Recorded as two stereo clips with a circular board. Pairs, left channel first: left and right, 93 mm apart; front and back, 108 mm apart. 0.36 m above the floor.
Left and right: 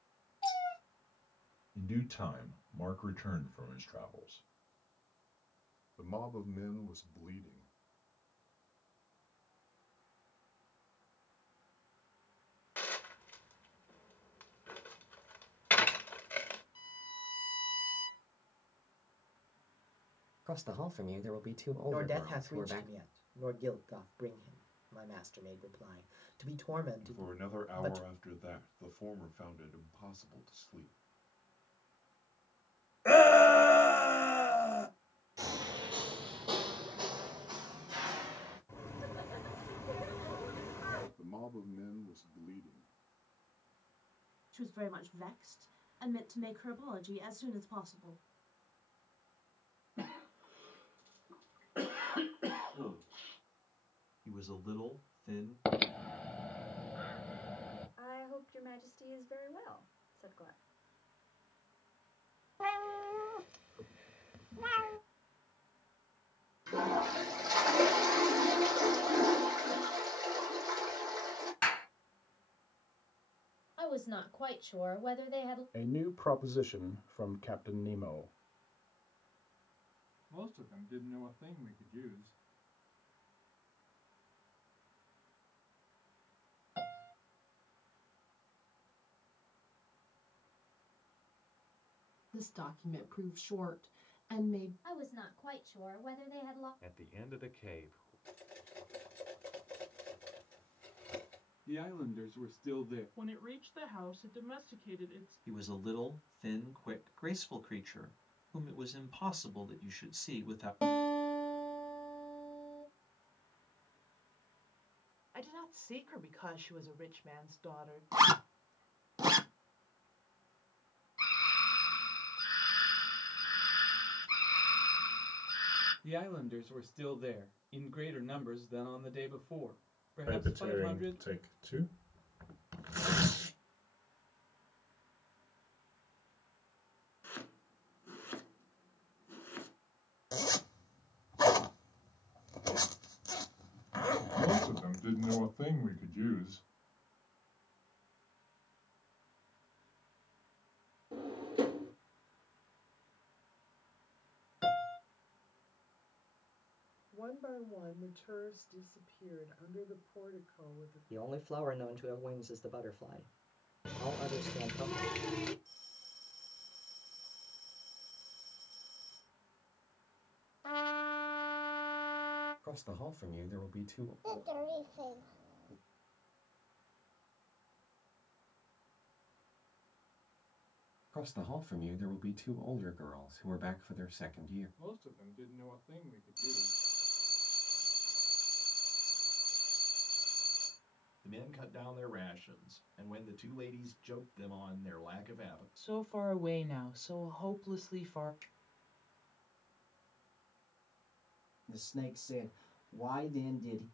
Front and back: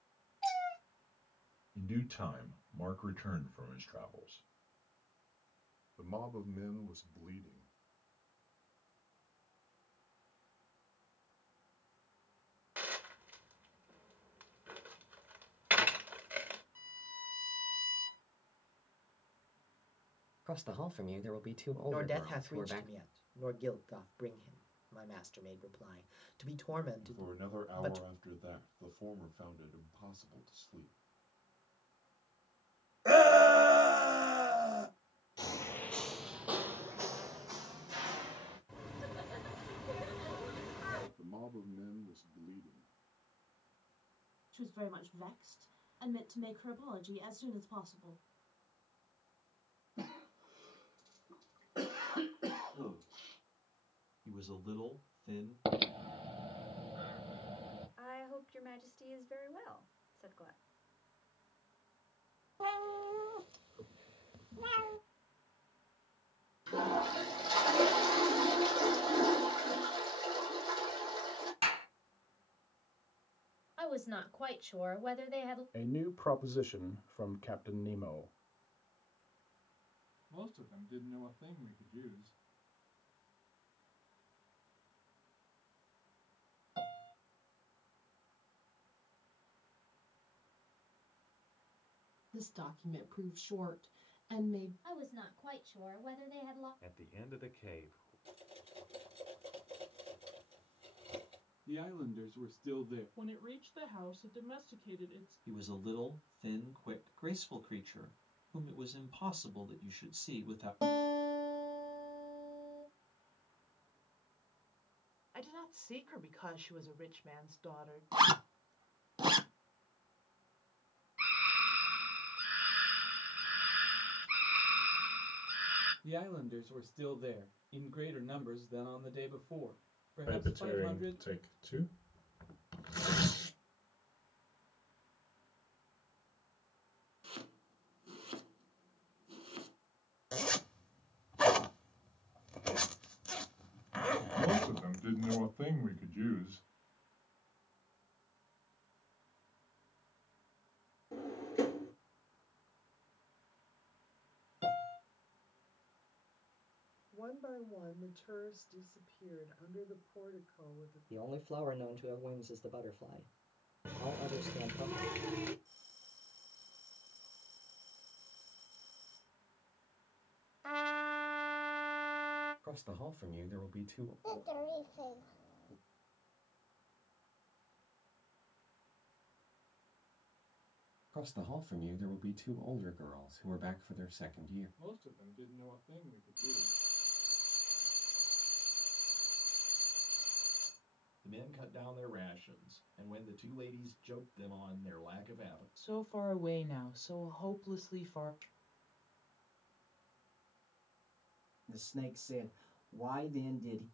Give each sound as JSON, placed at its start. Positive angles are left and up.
{"t": 0.4, "sound": "a cat meowing", "azimuth_deg": 85, "distance_m": 1.1}
{"t": 1.8, "sound": "a man speaking", "azimuth_deg": 120, "distance_m": 1.5}
{"t": 6.0, "sound": "a man speaking", "azimuth_deg": 130, "distance_m": 1.0}
{"t": 12.8, "sound": "dishes clattering", "azimuth_deg": 130, "distance_m": 0.6}
{"t": 16.8, "sound": "a violin", "azimuth_deg": 110, "distance_m": 1.4}
{"t": 20.5, "sound": "a man speaking", "azimuth_deg": -105, "distance_m": 0.9}
{"t": 21.9, "sound": "a man speaking", "azimuth_deg": -90, "distance_m": 1.2}
{"t": 27.0, "sound": "a man speaking", "azimuth_deg": 165, "distance_m": 2.5}
{"t": 33.0, "sound": "a shout", "azimuth_deg": 145, "distance_m": 1.4}
{"t": 35.4, "sound": "footsteps", "azimuth_deg": -45, "distance_m": 0.6}
{"t": 38.7, "sound": "laughter", "azimuth_deg": 85, "distance_m": 1.2}
{"t": 41.2, "sound": "a man speaking", "azimuth_deg": 160, "distance_m": 2.5}
{"t": 44.5, "sound": "a woman speaking", "azimuth_deg": -135, "distance_m": 3.0}
{"t": 50.0, "sound": "a cough", "azimuth_deg": -150, "distance_m": 2.0}
{"t": 54.2, "sound": "a man speaking", "azimuth_deg": 160, "distance_m": 3.5}
{"t": 55.6, "sound": "breathing", "azimuth_deg": 165, "distance_m": 1.0}
{"t": 58.0, "sound": "a woman speaking", "azimuth_deg": 90, "distance_m": 1.3}
{"t": 62.6, "sound": "a cat meowing", "azimuth_deg": -165, "distance_m": 0.5}
{"t": 66.7, "sound": "a toilet flushing", "azimuth_deg": -135, "distance_m": 2.5}
{"t": 71.6, "sound": "a clap", "azimuth_deg": 165, "distance_m": 4.0}
{"t": 73.8, "sound": "a woman speaking", "azimuth_deg": 95, "distance_m": 1.9}
{"t": 75.7, "sound": "a man speaking", "azimuth_deg": 55, "distance_m": 1.0}
{"t": 80.3, "sound": "a man speaking", "azimuth_deg": -150, "distance_m": 2.0}
{"t": 86.8, "sound": "a piano", "azimuth_deg": -150, "distance_m": 1.9}
{"t": 92.3, "sound": "a woman speaking", "azimuth_deg": 160, "distance_m": 3.5}
{"t": 94.8, "sound": "a woman speaking", "azimuth_deg": 140, "distance_m": 2.5}
{"t": 96.8, "sound": "a man speaking", "azimuth_deg": 30, "distance_m": 0.9}
{"t": 98.2, "sound": "cutlery clinking", "azimuth_deg": 165, "distance_m": 3.5}
{"t": 101.7, "sound": "a man speaking", "azimuth_deg": 160, "distance_m": 2.5}
{"t": 103.2, "sound": "a woman speaking", "azimuth_deg": -160, "distance_m": 2.5}
{"t": 105.5, "sound": "a man speaking", "azimuth_deg": 180, "distance_m": 3.0}
{"t": 110.8, "sound": "a guitar", "azimuth_deg": 160, "distance_m": 1.6}
{"t": 115.3, "sound": "a woman speaking", "azimuth_deg": -120, "distance_m": 1.2}
{"t": 118.1, "sound": "a zipper", "azimuth_deg": -135, "distance_m": 0.7}
{"t": 121.2, "sound": "a scream", "azimuth_deg": 110, "distance_m": 1.8}
{"t": 126.0, "sound": "a man speaking", "azimuth_deg": -170, "distance_m": 1.4}
{"t": 130.3, "sound": "tearing paper", "azimuth_deg": -40, "distance_m": 1.8}
{"t": 137.2, "sound": "chopping", "azimuth_deg": 155, "distance_m": 1.0}
{"t": 140.3, "sound": "a zipper", "azimuth_deg": 80, "distance_m": 0.8}
{"t": 144.4, "sound": "a man speaking", "azimuth_deg": 115, "distance_m": 1.8}
{"t": 151.1, "sound": "a drawer", "azimuth_deg": -55, "distance_m": 1.4}
{"t": 154.6, "sound": "a piano", "azimuth_deg": 180, "distance_m": 1.8}
{"t": 157.1, "sound": "a woman speaking", "azimuth_deg": 55, "distance_m": 1.3}
{"t": 161.1, "sound": "a man speaking", "azimuth_deg": -175, "distance_m": 3.0}
{"t": 163.8, "sound": "a running tap", "azimuth_deg": 155, "distance_m": 0.6}
{"t": 165.7, "sound": "a bell", "azimuth_deg": 135, "distance_m": 2.5}
{"t": 170.6, "sound": "a trumpet", "azimuth_deg": 100, "distance_m": 0.6}
{"t": 172.6, "sound": "a man speaking", "azimuth_deg": 125, "distance_m": 1.2}
{"t": 174.2, "sound": "a child speaking", "azimuth_deg": -50, "distance_m": 0.7}
{"t": 181.1, "sound": "a man speaking", "azimuth_deg": 165, "distance_m": 2.0}
{"t": 184.8, "sound": "a man speaking", "azimuth_deg": 165, "distance_m": 3.0}
{"t": 186.4, "sound": "a bell", "azimuth_deg": 105, "distance_m": 1.4}
{"t": 191.2, "sound": "a man speaking", "azimuth_deg": 175, "distance_m": 2.5}
{"t": 195.8, "sound": "a woman speaking", "azimuth_deg": 0, "distance_m": 1.1}
{"t": 198.4, "sound": "a finger snap", "azimuth_deg": -135, "distance_m": 3.0}
{"t": 201.7, "sound": "a man speaking", "azimuth_deg": 125, "distance_m": 1.7}